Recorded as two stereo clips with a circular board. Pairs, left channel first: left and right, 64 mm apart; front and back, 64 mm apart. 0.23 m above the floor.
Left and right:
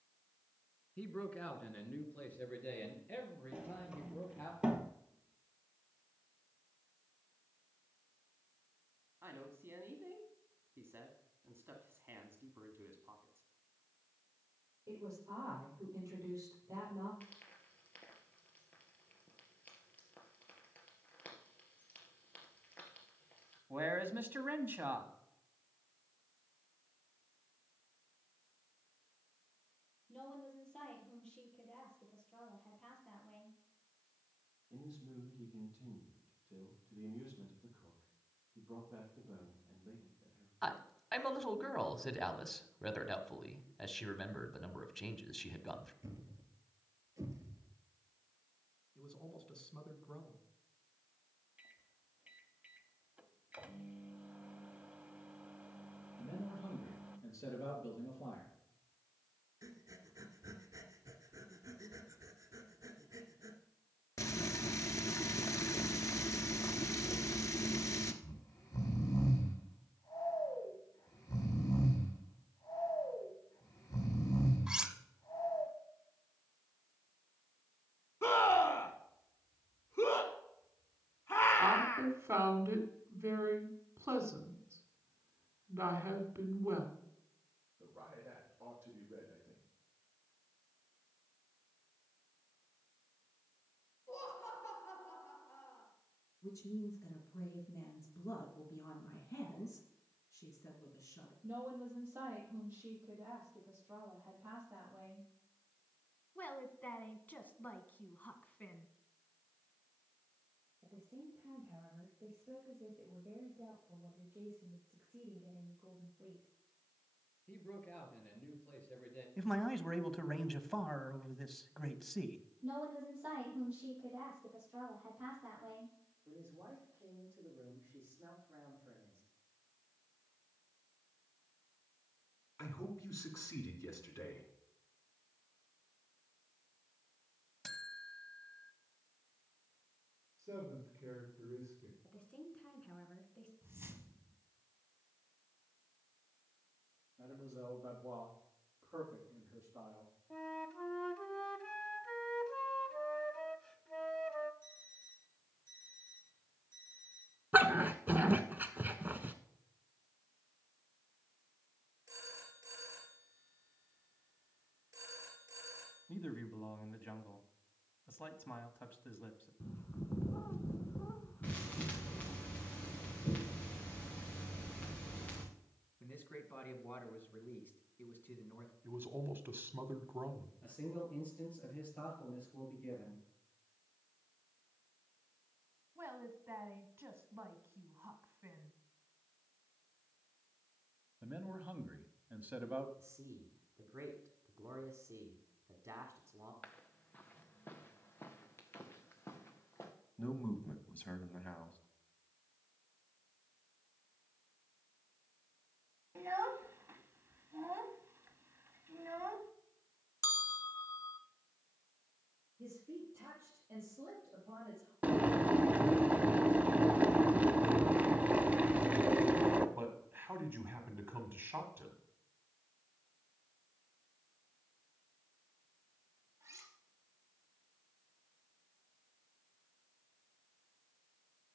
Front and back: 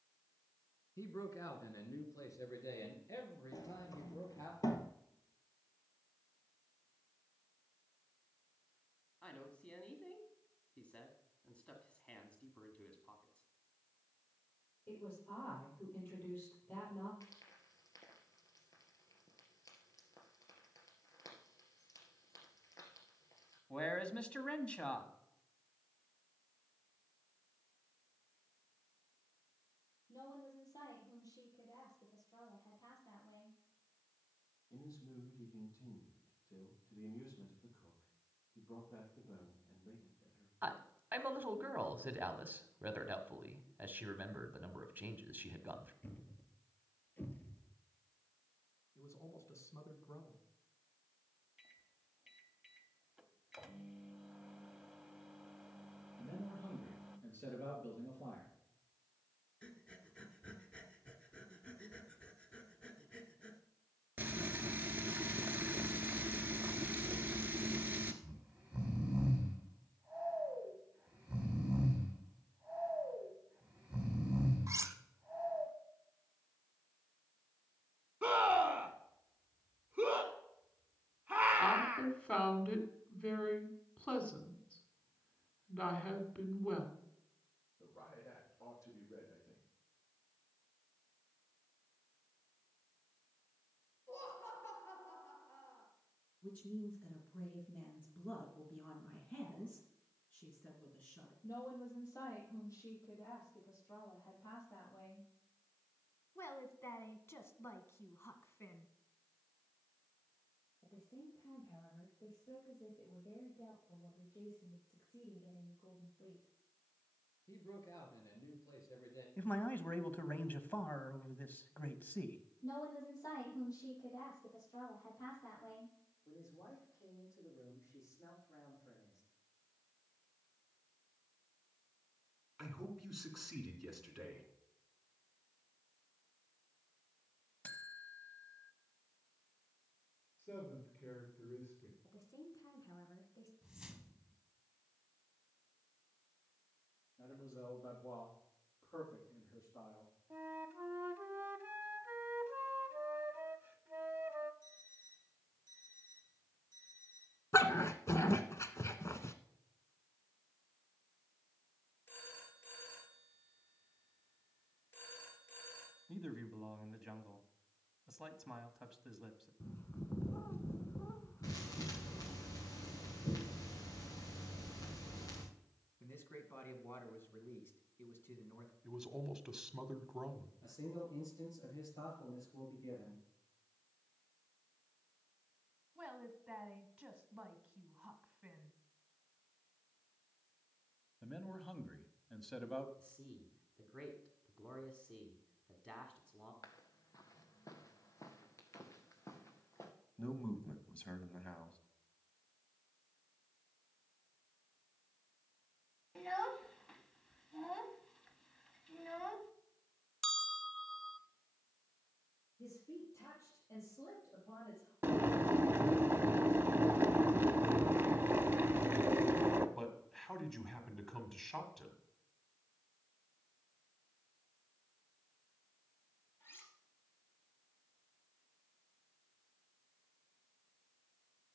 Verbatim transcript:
He broke out in a new place every day, and every time he broke out, "I don't see anything," he said, and stuffed his hands deeper into his pockets. It was I who introduced that novel. Where is Mister Renshaw? No one was in sight whom she could ask if Estrella had passed that way. In this mood he continued, till, to the amusement of the cook, he brought back the bone and laid it at her feet. I, I'm a little girl, said Alice, rather doubtfully, as she remembered the number of changes she had gone through. It was almost a smothered groan. The men were hungry and set about building a fire. I found it very pleasant, and I have been well. The Riot Act ought to be read, I think. Which means that a brave man's blood will be on my hands, she said with a shudder. No one was in sight whom she could ask if Estrella had passed that way. Well, if that ain't just like you, Huck Finn. At the same time, however, they spoke as if it were very doubtful whether Jason would succeed in getting the Golden Fleet. He broke out in a new place every day. If my eyes were able to range afar over this great sea. No one was in sight whom she could ask if Estrella had passed that way. When his wife came into the room, she smelt round for an instant. I hope you succeeded yesterday. Seventh characteristic. At the same time, however, they... Mademoiselle Babois, perfect in her style. Neither of you belong in the jungle. A slight smile touched his lips. When this great body of water was released, it was to the north. It was almost a smothered groan. A single instance of his thoughtfulness will be given. Well, if that ain't just like you, Huck Finn. The men were hungry and set about... The sea, the great, the glorious sea, that dashed its long... No movement was heard in the house. No. No. No. His feet touched and slipped upon its... But how did you happen to come to Shopton?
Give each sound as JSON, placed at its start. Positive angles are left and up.
{"t": 1.0, "sound": "a man speaking", "azimuth_deg": 20, "distance_m": 1.9}
{"t": 3.5, "sound": "a sliding door", "azimuth_deg": -20, "distance_m": 1.4}
{"t": 9.2, "sound": "a woman speaking", "azimuth_deg": -65, "distance_m": 1.6}
{"t": 14.9, "sound": "a woman speaking", "azimuth_deg": -55, "distance_m": 7.0}
{"t": 17.2, "sound": "frying", "azimuth_deg": 25, "distance_m": 2.5}
{"t": 23.7, "sound": "a man speaking", "azimuth_deg": -60, "distance_m": 1.3}
{"t": 30.1, "sound": "a woman speaking", "azimuth_deg": 15, "distance_m": 5.0}
{"t": 34.7, "sound": "a man speaking", "azimuth_deg": -25, "distance_m": 7.0}
{"t": 40.6, "sound": "a man speaking", "azimuth_deg": 170, "distance_m": 1.1}
{"t": 46.0, "sound": "a thud", "azimuth_deg": -60, "distance_m": 1.5}
{"t": 49.0, "sound": "a man speaking", "azimuth_deg": 15, "distance_m": 2.0}
{"t": 51.6, "sound": "a microwave", "azimuth_deg": -110, "distance_m": 1.1}
{"t": 56.2, "sound": "a man speaking", "azimuth_deg": 60, "distance_m": 5.0}
{"t": 59.6, "sound": "breathing", "azimuth_deg": -70, "distance_m": 1.6}
{"t": 64.2, "sound": "frying", "azimuth_deg": 125, "distance_m": 1.2}
{"t": 68.2, "sound": "snoring", "azimuth_deg": 105, "distance_m": 4.0}
{"t": 74.7, "sound": "cutlery clinking", "azimuth_deg": -165, "distance_m": 1.0}
{"t": 78.2, "sound": "a scream", "azimuth_deg": 115, "distance_m": 2.0}
{"t": 81.6, "sound": "a woman speaking", "azimuth_deg": -65, "distance_m": 2.5}
{"t": 87.8, "sound": "a man speaking", "azimuth_deg": -30, "distance_m": 8.0}
{"t": 94.1, "sound": "laughter", "azimuth_deg": 50, "distance_m": 5.0}
{"t": 96.4, "sound": "a woman speaking", "azimuth_deg": 65, "distance_m": 3.5}
{"t": 101.4, "sound": "a woman speaking", "azimuth_deg": -30, "distance_m": 8.0}
{"t": 106.3, "sound": "a woman speaking", "azimuth_deg": 35, "distance_m": 1.7}
{"t": 110.8, "sound": "a woman speaking", "azimuth_deg": -30, "distance_m": 3.5}
{"t": 117.5, "sound": "a man speaking", "azimuth_deg": 20, "distance_m": 4.0}
{"t": 119.4, "sound": "a man speaking", "azimuth_deg": 10, "distance_m": 1.1}
{"t": 122.6, "sound": "a woman speaking", "azimuth_deg": -25, "distance_m": 7.5}
{"t": 126.2, "sound": "a man speaking", "azimuth_deg": -35, "distance_m": 9.0}
{"t": 132.6, "sound": "a man speaking", "azimuth_deg": 95, "distance_m": 3.0}
{"t": 137.6, "sound": "a buzzer", "azimuth_deg": 10, "distance_m": 1.1}
{"t": 140.4, "sound": "a man speaking", "azimuth_deg": -60, "distance_m": 4.5}
{"t": 142.0, "sound": "a woman speaking", "azimuth_deg": 20, "distance_m": 3.0}
{"t": 143.6, "sound": "a whoosh", "azimuth_deg": -100, "distance_m": 1.8}
{"t": 147.2, "sound": "a man speaking", "azimuth_deg": -35, "distance_m": 8.5}
{"t": 150.3, "sound": "a flute", "azimuth_deg": 150, "distance_m": 1.0}
{"t": 154.6, "sound": "an alarm clock", "azimuth_deg": 45, "distance_m": 5.5}
{"t": 157.5, "sound": "a dog barking", "azimuth_deg": -35, "distance_m": 0.9}
{"t": 162.1, "sound": "a phone ringing", "azimuth_deg": -55, "distance_m": 4.0}
{"t": 166.1, "sound": "a man speaking", "azimuth_deg": 105, "distance_m": 1.1}
{"t": 169.6, "sound": "a bird", "azimuth_deg": 45, "distance_m": 1.0}
{"t": 171.4, "sound": "a thud", "azimuth_deg": 25, "distance_m": 5.5}
{"t": 176.0, "sound": "a man speaking", "azimuth_deg": 40, "distance_m": 2.0}
{"t": 178.8, "sound": "a man speaking", "azimuth_deg": -105, "distance_m": 1.2}
{"t": 180.6, "sound": "a man speaking", "azimuth_deg": 25, "distance_m": 5.5}
{"t": 185.9, "sound": "a woman speaking", "azimuth_deg": -105, "distance_m": 1.6}
{"t": 191.2, "sound": "a man speaking", "azimuth_deg": -80, "distance_m": 1.0}
{"t": 193.0, "sound": "a man speaking", "azimuth_deg": -75, "distance_m": 1.6}
{"t": 196.6, "sound": "footsteps", "azimuth_deg": 20, "distance_m": 1.2}
{"t": 200.2, "sound": "a man speaking", "azimuth_deg": 50, "distance_m": 1.4}
{"t": 206.2, "sound": "a child speaking", "azimuth_deg": -80, "distance_m": 0.9}
{"t": 210.2, "sound": "a bell", "azimuth_deg": 80, "distance_m": 0.6}
{"t": 212.6, "sound": "a woman speaking", "azimuth_deg": -40, "distance_m": 6.0}
{"t": 215.0, "sound": "boiling", "azimuth_deg": -145, "distance_m": 0.6}
{"t": 219.8, "sound": "a man speaking", "azimuth_deg": -85, "distance_m": 1.7}
{"t": 226.4, "sound": "cutlery clinking", "azimuth_deg": -50, "distance_m": 2.5}